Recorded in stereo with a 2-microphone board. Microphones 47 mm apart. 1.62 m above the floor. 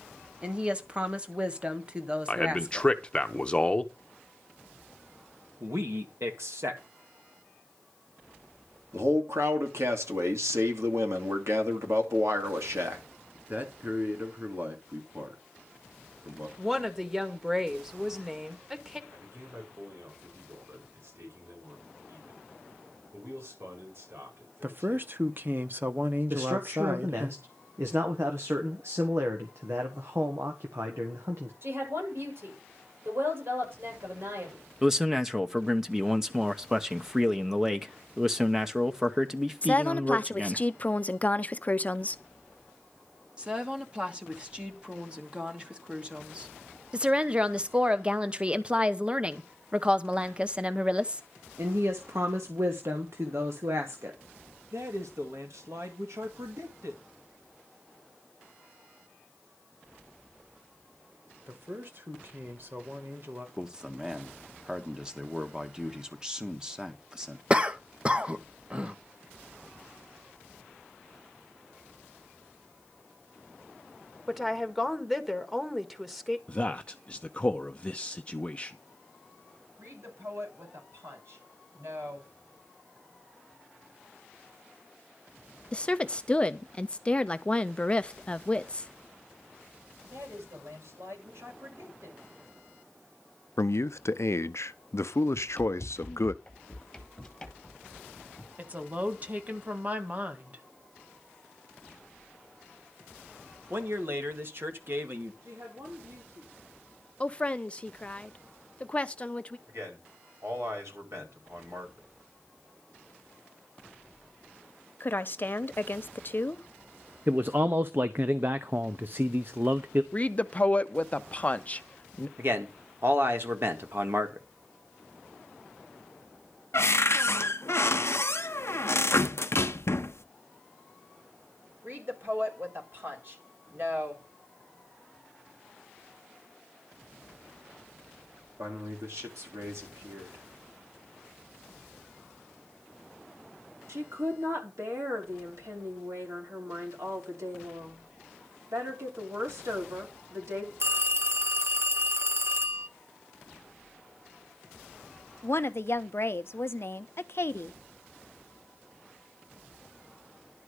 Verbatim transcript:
And he has promised wisdom to those who ask. I had been tricked, that was all. We accept. The whole crowd of castaways, save the women, were gathered about the wireless shack. That period of her life we part. One of the young braves was named a king. We began by pulling out fifty dolphins and staking them on the The wheel spun and stopped. The first who came saw one angel outside. The structure outside of the nest is not without a certain similarity to that of the home occupied during the hunting. She had one beauty, the well-developed neck of a Nile. It was so natural for Brim to be once more splashing freely in the lake. It was so natural for her to be feeding Serve on, on a platter with again. stewed prawns and garnish with croutons. Serve on a platter with stewed prawns and garnish with croutons. To surrender on the score of gallantry implies learning, recalls Melancus and Amaryllis. And he has promised wisdom to those who ask it. That is the landslide which I predicted. The first who came saw one angel up. Both the men, hardened as they were by duties which soon sank the scent. But I have gone thither only to escape. That is the core of this situation. Read the poet with a punch. No. The servant stood and stared like one bereft of wits. That is the landslide which I predicted. From youth to age, the foolish choice of good. It's a load taken from my mind. One year later, this church gave a you. She had one beauty. Oh, friends, he cried, the quest on which we. Again, all eyes were bent upon Margaret. Could I stand against the two? It was almost like getting back home to see these loved. Read the poet with a punch. Again, all eyes were bent upon Margaret. Read the poet with a punch. No. Finally, the ship's rays appeared. She could not bear the impending weight on her mind all the day long. Better get the worst over the day. One of the young braves was named Acadie.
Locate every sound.
0.4 s a woman speaking: 25° right (ahead or behind), 1.4 m
2.3 s a man speaking: 20° left (ahead or behind), 0.9 m
5.6 s a man speaking: 80° right, 2.5 m
8.9 s a man speaking: 75° right (ahead or behind), 2.5 m
13.3 s a man speaking: 40° right (ahead or behind), 2.5 m
16.6 s a woman speaking: 10° right (ahead or behind), 2.0 m
19.1 s a man speaking: 65° right (ahead or behind), 5.5 m
24.6 s a man speaking: 45° right (ahead or behind), 1.0 m
26.3 s a man speaking: 70° right (ahead or behind), 1.3 m
31.6 s a woman speaking: 55° right (ahead or behind), 7.5 m
34.8 s a man speaking: 10° right (ahead or behind), 0.8 m
39.6 s a woman speaking: 30° left (ahead or behind), 0.7 m
43.4 s a woman speaking: 25° right (ahead or behind), 1.6 m
46.9 s a woman speaking: 25° right (ahead or behind), 0.8 m
51.6 s a woman speaking: 70° right (ahead or behind), 1.4 m
54.7 s a man speaking: 75° right (ahead or behind), 2 m
61.5 s a man speaking: 50° right (ahead or behind), 2 m
63.6 s a man speaking: 15° right (ahead or behind), 1.6 m
67.5 s a cough: 25° right (ahead or behind), 0.9 m
74.3 s a woman speaking: 5° right (ahead or behind), 1.7 m
76.5 s a man speaking: 25° left (ahead or behind), 0.7 m
79.8 s a woman speaking: 75° right (ahead or behind), 5 m
85.7 s a woman speaking: 25° left (ahead or behind), 0.5 m
90.1 s a man speaking: 75° right (ahead or behind), 9.5 m
93.6 s a man speaking: 80° left, 0.6 m
95.3 s running footsteps: 35° left (ahead or behind), 2.0 m; by 98.5 s 5° right (ahead or behind), 2.5 m
98.6 s a woman speaking: 35° right (ahead or behind), 1.8 m
103.7 s a man speaking: 55° right (ahead or behind), 1.8 m
105.4 s a woman speaking: 85° right, 5 m
107.2 s a woman speaking: 30° left (ahead or behind), 0.7 m
109.7 s a man speaking: 80° right, 5.5 m
115.0 s a woman speaking: 50° left (ahead or behind), 0.9 m
117.3 s a man speaking: 45° right (ahead or behind), 0.6 m
120.1 s a woman speaking: 30° left (ahead or behind), 0.7 m
122.4 s a man speaking: 55° right (ahead or behind), 1.8 m
126.7 s a cupboard door: 65° left (ahead or behind), 0.6 m
131.8 s a woman speaking: 50° right (ahead or behind), 3.5 m
138.6 s a man speaking: 80° right, 4.5 m
143.9 s a woman speaking: 85° right, 5 m
150.8 s a phone ringing: 60° right (ahead or behind), 1.1 m
155.4 s a woman speaking: 60° left (ahead or behind), 0.7 m